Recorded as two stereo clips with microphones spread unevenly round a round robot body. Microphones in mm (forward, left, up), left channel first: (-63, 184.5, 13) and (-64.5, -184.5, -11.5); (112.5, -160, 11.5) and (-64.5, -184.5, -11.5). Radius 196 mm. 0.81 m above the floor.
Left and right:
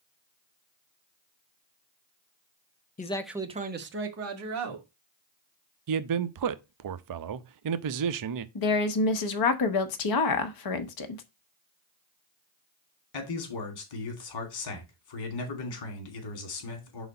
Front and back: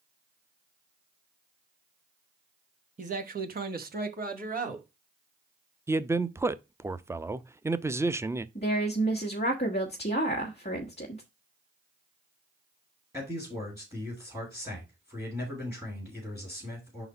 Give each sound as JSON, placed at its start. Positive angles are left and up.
{"t": 3.0, "sound": "a man speaking", "azimuth_deg": 155, "distance_m": 0.7}
{"t": 5.9, "sound": "a man speaking", "azimuth_deg": -105, "distance_m": 0.7}
{"t": 8.6, "sound": "a woman speaking", "azimuth_deg": 70, "distance_m": 1.0}
{"t": 13.1, "sound": "a man speaking", "azimuth_deg": 110, "distance_m": 2.5}